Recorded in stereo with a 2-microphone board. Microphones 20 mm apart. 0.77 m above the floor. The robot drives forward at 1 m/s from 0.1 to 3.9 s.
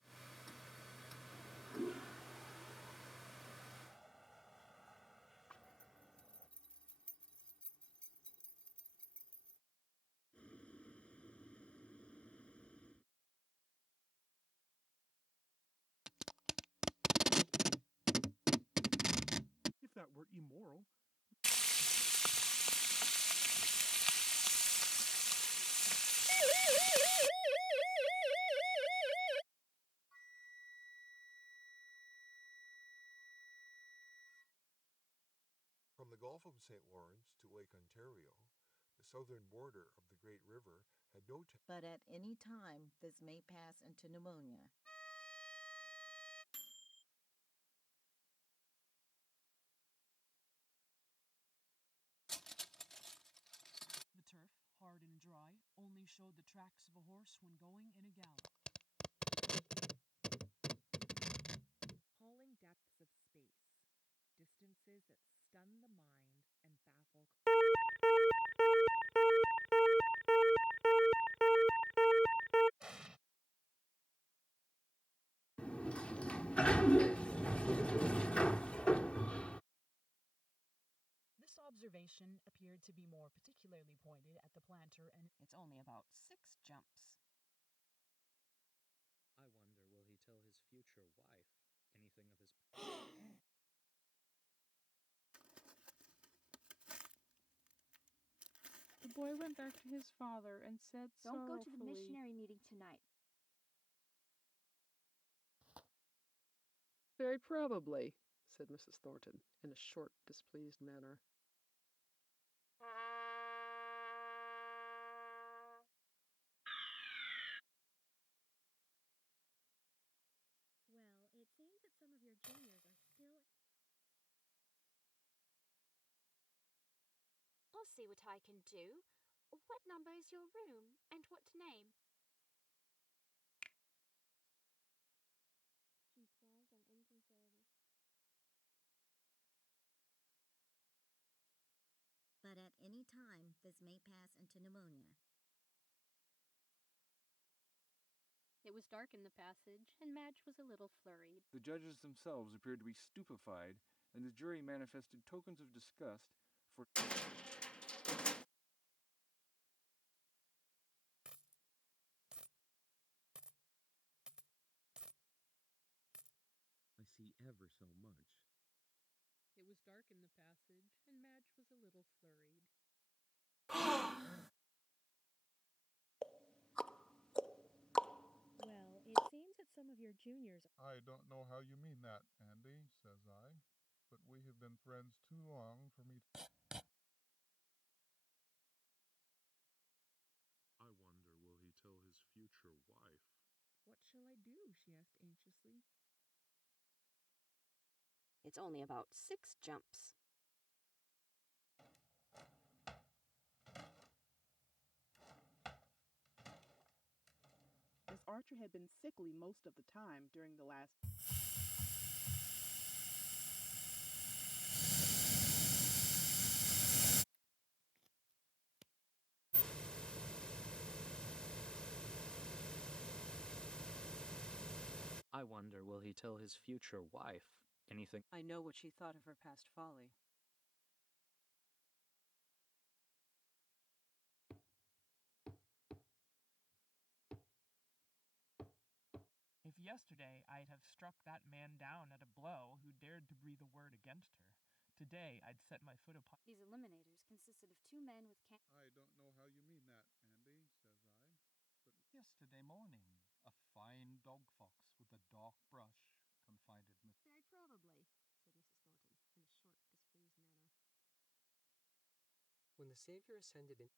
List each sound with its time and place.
1.3 s a toilet flushing: 75° right (ahead or behind); by 6.5 s 15° right (ahead or behind)
5.5 s a zipper: 65° left (ahead or behind)
10.3 s boiling: 80° left
16.1 s tape being pulled: 30° right (ahead or behind)
19.8 s a man speaking: 5° left (ahead or behind)
21.4 s frying: 35° left (ahead or behind)
26.3 s a siren: 20° left (ahead or behind); by 29.4 s 25° left (ahead or behind)
30.1 s a flute: 40° left (ahead or behind)
36.0 s a man speaking: centre (ahead or behind)
41.7 s a woman speaking: 55° left (ahead or behind)
44.9 s a violin: 55° left (ahead or behind)
46.5 s a microwave: 5° left (ahead or behind)
52.3 s cutlery clinking: 25° left (ahead or behind)
54.1 s a woman speaking: 25° right (ahead or behind)
58.2 s tape being pulled: 50° left (ahead or behind)
62.1 s a woman speaking: 75° right (ahead or behind)
67.5 s an alarm: 30° left (ahead or behind)
72.8 s an explosion: 45° right (ahead or behind)
75.6 s a sliding door: 85° left
81.4 s a woman speaking: 75° right (ahead or behind)
85.4 s a woman speaking: 50° left (ahead or behind)
89.4 s a man speaking: 20° left (ahead or behind)
92.7 s a gasp: 20° left (ahead or behind)
95.3 s crumpling: 65° right (ahead or behind)
99.0 s a woman speaking: 40° left (ahead or behind)
101.2 s a woman speaking: 70° left (ahead or behind)
105.6 s tearing paper: 85° right
107.2 s a woman speaking: 60° left (ahead or behind)
112.8 s a trumpet: 85° left
116.7 s a fire alarm: 25° right (ahead or behind)
120.9 s a woman speaking: 65° right (ahead or behind)
122.4 s dishes clattering: 85° left
127.7 s a woman speaking: 60° right (ahead or behind)
133.6 s a finger snap: 80° left
136.1 s a woman speaking: 85° right
142.4 s a woman speaking: 15° left (ahead or behind)
148.6 s a woman speaking: 65° right (ahead or behind)
151.5 s a man speaking: 30° left (ahead or behind)
156.9 s a cupboard door: 60° left (ahead or behind)
161.2 s a dropped coin: 55° right (ahead or behind)
167.0 s a man speaking: 45° right (ahead or behind)
169.6 s a woman speaking: 45° left (ahead or behind)
173.7 s a gasp: 15° right (ahead or behind)
176.2 s ticking: 50° left (ahead or behind)
178.6 s a woman speaking: 20° left (ahead or behind)
180.8 s a man speaking: 70° left (ahead or behind)
186.3 s writing: 35° right (ahead or behind)
190.8 s a man speaking: 70° right (ahead or behind)
193.9 s a woman speaking: 75° right (ahead or behind)
198.4 s a woman speaking: 55° right (ahead or behind)
201.8 s a drawer: 5° left (ahead or behind)
208.1 s a woman speaking: 55° left (ahead or behind)
211.0 s a hiss: 10° right (ahead or behind)
217.3 s scissors: 20° right (ahead or behind)
219.5 s a hiss: 50° left (ahead or behind)
225.3 s a man speaking: 45° right (ahead or behind)
228.3 s a woman speaking: 50° left (ahead or behind)
234.5 s a thud: 50° left (ahead or behind)
239.6 s a woman speaking: 55° right (ahead or behind)
246.5 s a woman speaking: 10° right (ahead or behind)
248.7 s a man speaking: 50° right (ahead or behind)
252.1 s a man speaking: 60° left (ahead or behind)
257.2 s a woman speaking: 45° left (ahead or behind)
262.8 s a man speaking: 20° left (ahead or behind)